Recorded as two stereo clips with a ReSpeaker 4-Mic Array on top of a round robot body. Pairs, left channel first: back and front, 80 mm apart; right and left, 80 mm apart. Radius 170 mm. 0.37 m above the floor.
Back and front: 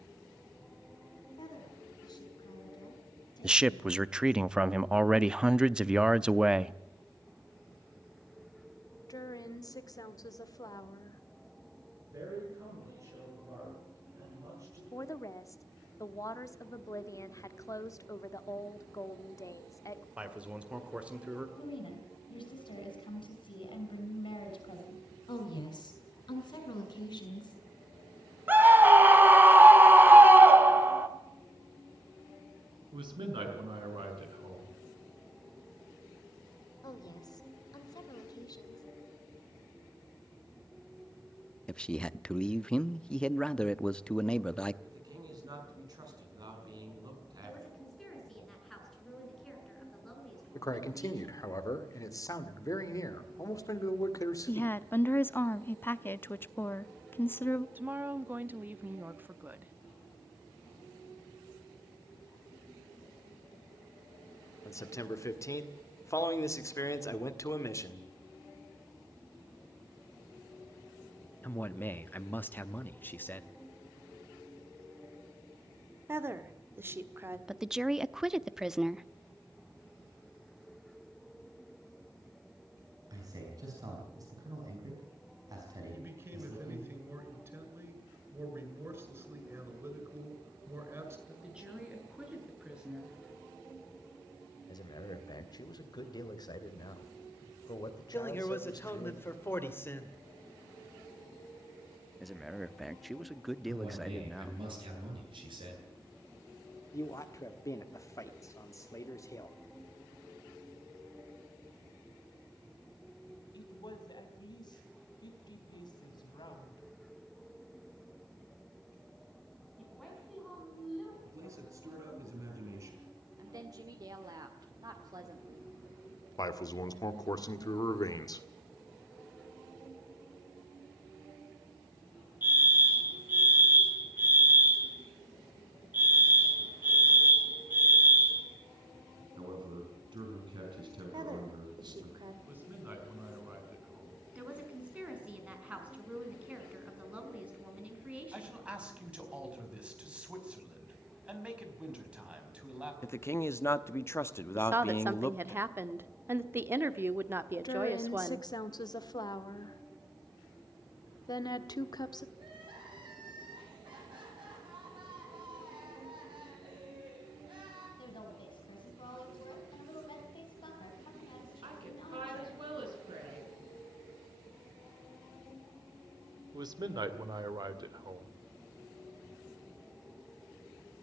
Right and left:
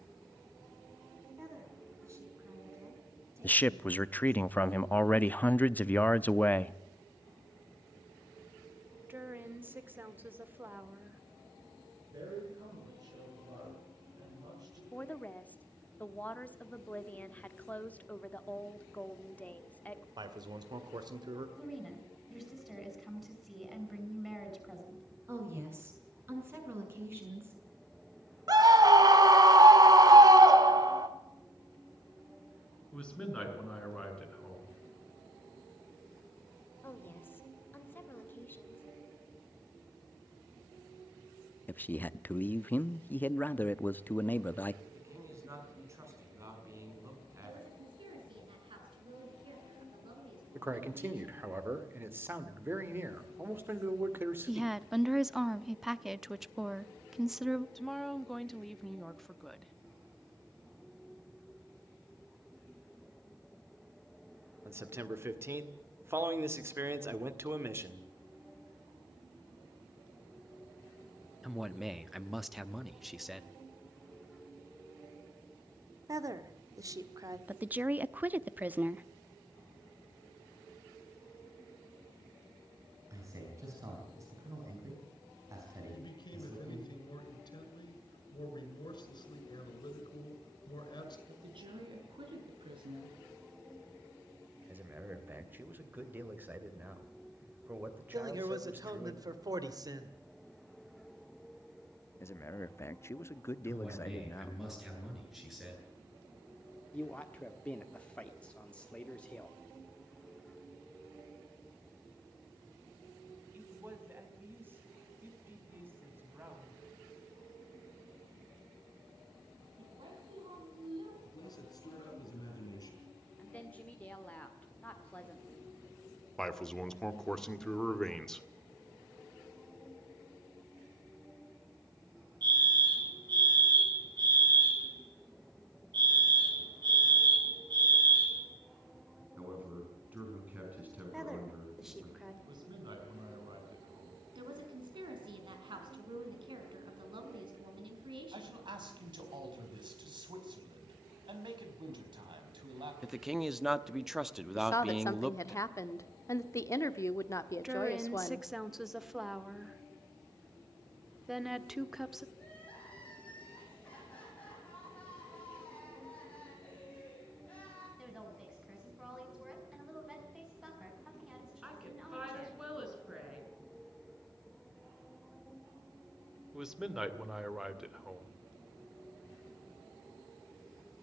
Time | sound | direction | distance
1.4 | a woman speaking | 145° left | 6 m
3.4 | a man speaking | 60° right | 0.8 m
9.1 | a woman speaking | 150° left | 1.7 m
12.1 | a man speaking | 50° left | 10 m
14.9 | a woman speaking | 155° right | 1.5 m
20.2 | a man speaking | 75° left | 1.8 m
21.6 | a woman speaking | straight behind | 6 m
25.3 | a woman speaking | 150° left | 6 m
28.5 | a scream | 60° left | 2.5 m
32.9 | a man speaking | 10° right | 5 m
36.8 | a woman speaking | 150° right | 2.5 m
41.7 | a man speaking | 115° right | 0.8 m
44.8 | a man speaking | 35° left | 6 m
47.4 | a woman speaking | 95° left | 8 m
50.5 | a man speaking | 145° left | 2.5 m
54.5 | a woman speaking | 170° left | 0.9 m
57.8 | a woman speaking | 5° right | 1.1 m
64.7 | a man speaking | 140° left | 2.0 m
71.4 | a man speaking | 175° left | 1.0 m
76.1 | a woman speaking | 55° left | 1.7 m
77.5 | a woman speaking | 70° left | 0.8 m
83.1 | a man speaking | 40° left | 5 m
85.9 | a man speaking | 55° right | 6.5 m
91.3 | a woman speaking | 80° left | 6.5 m
94.7 | a man speaking | 155° left | 3 m
98.1 | a man speaking | 120° left | 2 m
102.2 | a man speaking | 90° right | 1.0 m
103.7 | a man speaking | 5° left | 10 m
106.9 | a man speaking | 160° right | 1.5 m
113.5 | a woman speaking | 155° left | 5 m
119.8 | a woman speaking | 90° left | 4.5 m
121.2 | a man speaking | 50° right | 9.5 m
123.4 | a woman speaking | 20° right | 2 m
126.4 | a man speaking | 170° right | 2 m
132.4 | a fire alarm | 65° left | 7.5 m
139.4 | a man speaking | 20° left | 5 m
141.1 | a woman speaking | 5° left | 2.5 m
142.4 | a man speaking | 65° left | 6 m
144.3 | a woman speaking | 75° left | 4.5 m
148.3 | a man speaking | 75° left | 4.5 m
153.0 | a man speaking | 170° left | 0.9 m
154.6 | a woman speaking | 50° right | 1.4 m
157.6 | a woman speaking | 175° left | 1.5 m
162.3 | crying | 15° right | 8.5 m
168.0 | a woman speaking | 170° left | 4.5 m
171.6 | a woman speaking | 10° left | 7 m
176.5 | a man speaking | 10° left | 2 m